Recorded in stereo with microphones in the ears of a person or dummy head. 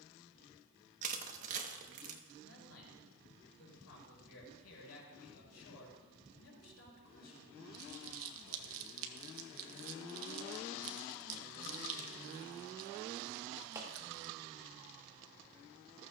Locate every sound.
1.0 s crushing: 45° right (ahead or behind), 1.3 m
2.4 s a man speaking: 80° left, 6 m
7.7 s crumpling: 75° right (ahead or behind), 1.1 m
13.8 s a clap: 15° right (ahead or behind), 1.5 m